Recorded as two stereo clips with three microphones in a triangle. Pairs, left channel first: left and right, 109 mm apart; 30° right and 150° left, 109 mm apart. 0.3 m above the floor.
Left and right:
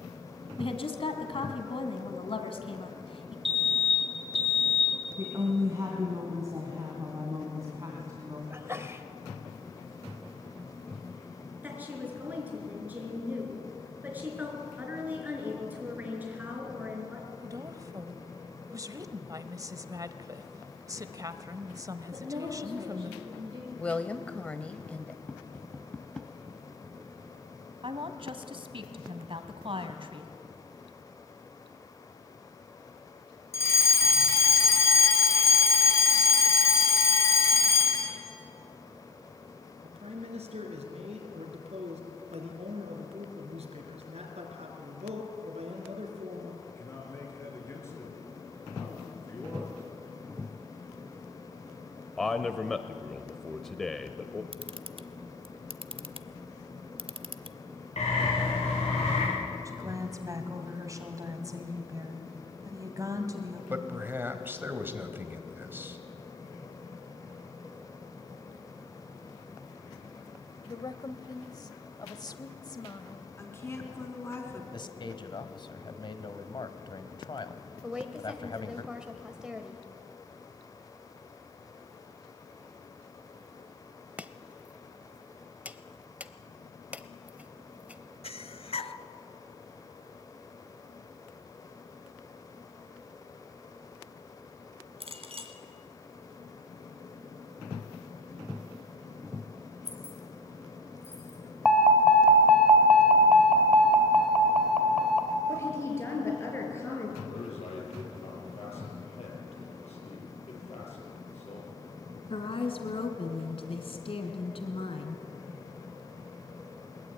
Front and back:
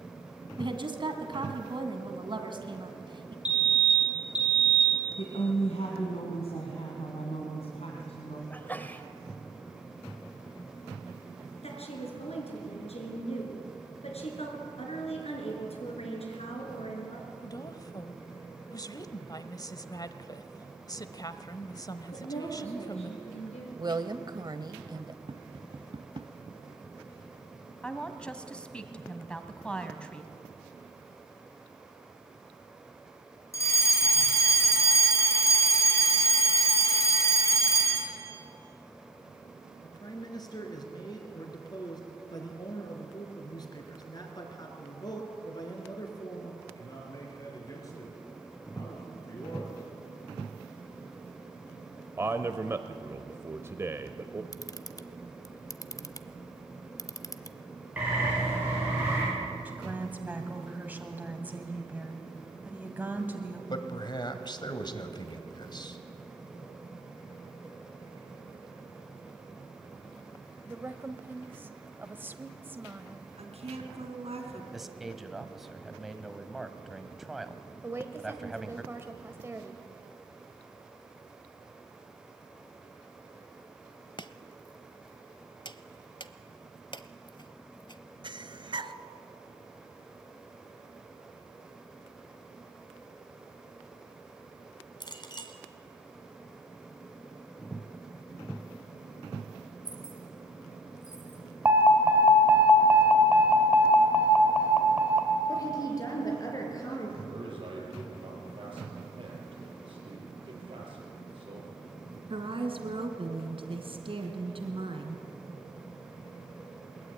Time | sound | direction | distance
0.6 | a woman speaking | 115° left | 2.5 m
3.5 | a fire alarm | 70° right | 4 m
5.2 | a woman speaking | 30° right | 3 m
8.5 | a sneeze | 80° right | 1.5 m
11.6 | a woman speaking | 15° right | 5.5 m
17.4 | a woman speaking | 55° right | 1.1 m
22.1 | a woman speaking | 30° right | 6.5 m
23.8 | a woman speaking | 160° left | 1.2 m
25.3 | tapping | 170° left | 0.8 m
27.8 | a woman speaking | 110° right | 1.8 m
33.5 | a fire alarm | 30° left | 4.5 m
39.8 | a man speaking | 80° right | 4 m
46.6 | a man speaking | 25° left | 5.5 m
52.2 | a man speaking | 170° left | 1.0 m
54.5 | a camera shutter | 80° right | 0.8 m
58.0 | a bird | 75° left | 10 m
59.6 | a woman speaking | 140° right | 2 m
63.7 | a man speaking | 30° right | 1.9 m
70.7 | a woman speaking | 90° left | 1.3 m
73.4 | a woman speaking | 155° left | 4 m
74.7 | a man speaking | 60° left | 1.4 m
77.8 | a woman speaking | 165° right | 1.4 m
84.2 | chopping | 20° right | 0.8 m
88.2 | breathing | 110° left | 0.7 m
95.0 | a clink | 75° right | 2 m
99.8 | keys jangling | 105° left | 5 m
101.7 | an alarm | 175° right | 1.8 m
105.5 | a woman speaking | 25° left | 5.5 m
107.3 | a man speaking | 110° left | 7.5 m
112.3 | a woman speaking | 120° left | 2.5 m